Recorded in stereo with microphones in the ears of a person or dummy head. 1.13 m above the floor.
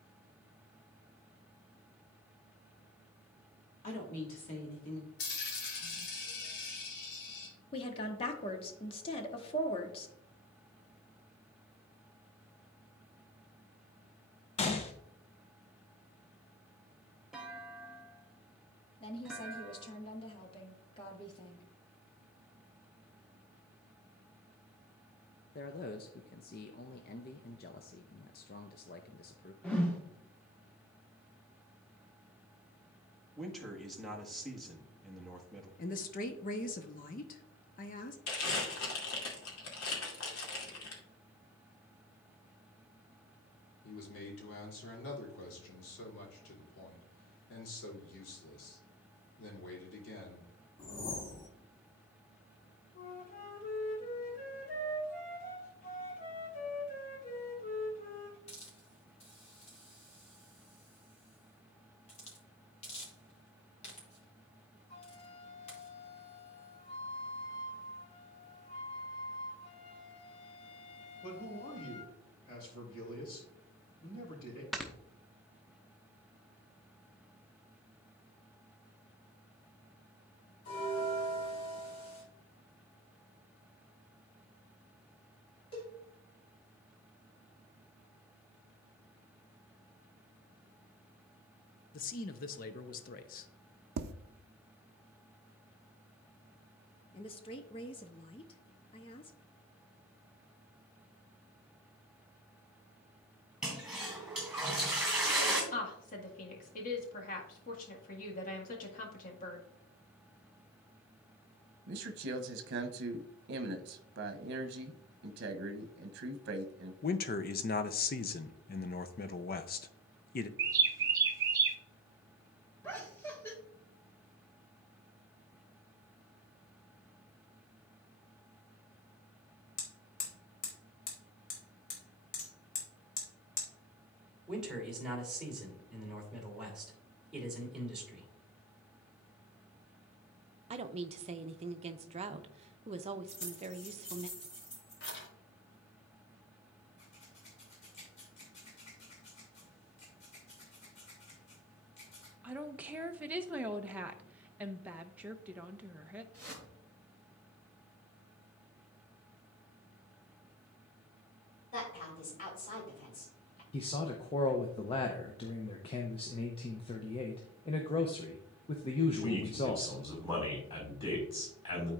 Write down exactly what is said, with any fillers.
I don't mean to say anything. We had gone backwards instead of forwards. Then he said he was turned unto helping, God be thanked. There are those who can see only envy and jealousy in that strong dislike and disapproval. Winter is not a season in the North Middle. In the straight rays of light, I asked. He was made to answer another question so much to the point and so useless, then waited again. But who are you? Asked Virgilius. You never did it. The scene of this labor was Thrace. In the straight rays of light? I asked. Said the phoenix, it is perhaps fortunate for you that I am such a competent bird. Mister Childs has come to eminence by energy, integrity, and true faith. And winter is not a season in the North Middle West. It Winter is not a season in the North Middle West. It is an industry. I don't mean to say anything against Drought, who has always been a very useful man. I don't care if it is my old hat. And Bab jerked it onto her head. That path is outside the fence. He sought a quarrel with the latter during their canvass in eighteen thirty-eight in a grocery, with the usual we result. We themselves of money and dates, and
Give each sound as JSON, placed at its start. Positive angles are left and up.
{"t": 3.8, "sound": "a woman speaking", "side_deg": 45, "distance_m": 1.8}
{"t": 5.2, "sound": "a dropped coin", "side_deg": 55, "distance_m": 1.9}
{"t": 7.7, "sound": "a woman speaking", "side_deg": 30, "distance_m": 1.1}
{"t": 14.6, "sound": "a gunshot", "side_deg": 30, "distance_m": 0.7}
{"t": 17.3, "sound": "a clunk", "side_deg": -5, "distance_m": 1.0}
{"t": 19.0, "sound": "a woman speaking", "side_deg": 25, "distance_m": 1.5}
{"t": 25.6, "sound": "a man speaking", "side_deg": 40, "distance_m": 0.5}
{"t": 29.6, "sound": "a whoosh", "side_deg": 5, "distance_m": 1.2}
{"t": 33.4, "sound": "a man speaking", "side_deg": 0, "distance_m": 1.5}
{"t": 35.8, "sound": "a woman speaking", "side_deg": 35, "distance_m": 0.7}
{"t": 38.3, "sound": "crumpling", "side_deg": 80, "distance_m": 2.5}
{"t": 43.8, "sound": "a man speaking", "side_deg": 80, "distance_m": 3.0}
{"t": 50.8, "sound": "a whoosh", "side_deg": 25, "distance_m": 2.5}
{"t": 53.0, "sound": "a flute", "side_deg": 45, "distance_m": 1.8}
{"t": 58.5, "sound": "a hiss", "side_deg": 35, "distance_m": 2.5}
{"t": 64.9, "sound": "a flute", "side_deg": 35, "distance_m": 1.0}
{"t": 71.2, "sound": "a man speaking", "side_deg": 40, "distance_m": 3.0}
{"t": 74.7, "sound": "snoring", "side_deg": 0, "distance_m": 0.8}
{"t": 80.7, "sound": "a bell", "side_deg": 45, "distance_m": 4.0}
{"t": 85.7, "sound": "a cowbell", "side_deg": 30, "distance_m": 2.5}
{"t": 91.9, "sound": "a man speaking", "side_deg": 40, "distance_m": 0.7}
{"t": 94.0, "sound": "tapping", "side_deg": -65, "distance_m": 0.5}
{"t": 97.1, "sound": "a woman speaking", "side_deg": 25, "distance_m": 0.7}
{"t": 103.6, "sound": "a toilet flushing", "side_deg": -5, "distance_m": 2.0}
{"t": 105.7, "sound": "a woman speaking", "side_deg": 45, "distance_m": 1.8}
{"t": 111.9, "sound": "a man speaking", "side_deg": -70, "distance_m": 0.8}
{"t": 117.0, "sound": "a man speaking", "side_deg": 40, "distance_m": 0.6}
{"t": 120.6, "sound": "a bird", "side_deg": -20, "distance_m": 0.7}
{"t": 122.8, "sound": "laughter", "side_deg": 10, "distance_m": 2.5}
{"t": 129.8, "sound": "hammering", "side_deg": 40, "distance_m": 1.5}
{"t": 134.5, "sound": "a man speaking", "side_deg": -5, "distance_m": 2.5}
{"t": 140.7, "sound": "a woman speaking", "side_deg": -35, "distance_m": 0.6}
{"t": 143.3, "sound": "keys jangling", "side_deg": 55, "distance_m": 2.5}
{"t": 147.0, "sound": "scissors", "side_deg": 35, "distance_m": 2.5}
{"t": 152.4, "sound": "a woman speaking", "side_deg": -10, "distance_m": 0.6}
{"t": 156.3, "sound": "a whoosh", "side_deg": 15, "distance_m": 2.5}
{"t": 161.7, "sound": "a woman speaking", "side_deg": 45, "distance_m": 3.5}
{"t": 163.7, "sound": "a man speaking", "side_deg": 30, "distance_m": 0.6}
{"t": 169.2, "sound": "a man speaking", "side_deg": 30, "distance_m": 3.5}